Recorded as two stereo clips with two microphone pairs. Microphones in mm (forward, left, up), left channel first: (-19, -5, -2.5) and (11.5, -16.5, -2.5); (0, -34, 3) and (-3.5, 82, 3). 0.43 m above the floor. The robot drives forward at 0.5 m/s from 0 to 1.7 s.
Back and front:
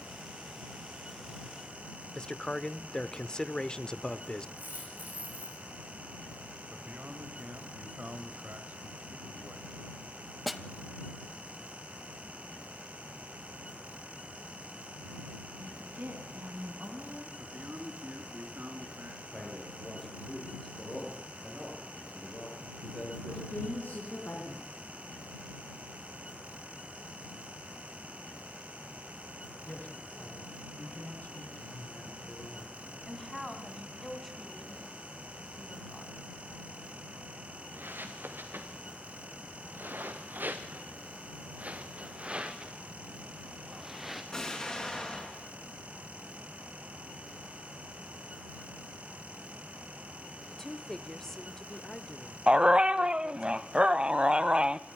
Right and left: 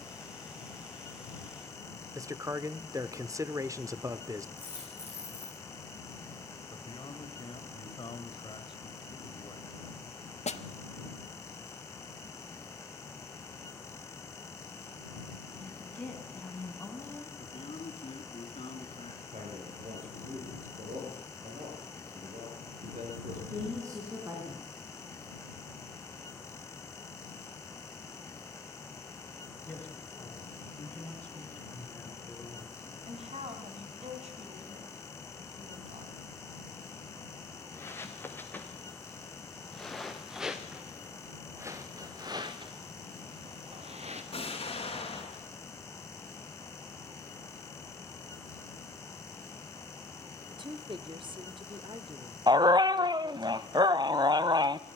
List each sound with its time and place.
2.1 s a man speaking: 115° left, 0.8 m
4.6 s a dropped coin: 15° left, 10 m
6.7 s a man speaking: 45° right, 2.0 m
10.5 s a snare drum: 110° right, 0.9 m
15.6 s a woman speaking: 15° right, 5 m
17.4 s a man speaking: 55° right, 4.5 m
19.3 s a man speaking: 85° left, 9 m
23.5 s a woman speaking: 155° left, 4.5 m
29.7 s a man speaking: 165° right, 7 m
33.1 s a woman speaking: 70° left, 3.5 m
37.7 s footsteps: 20° right, 3.5 m; by 44.2 s 65° left, 2.5 m
44.3 s an explosion: 130° right, 5 m
50.5 s a woman speaking: 90° left, 1.1 m
52.5 s a dog barking: 40° left, 0.6 m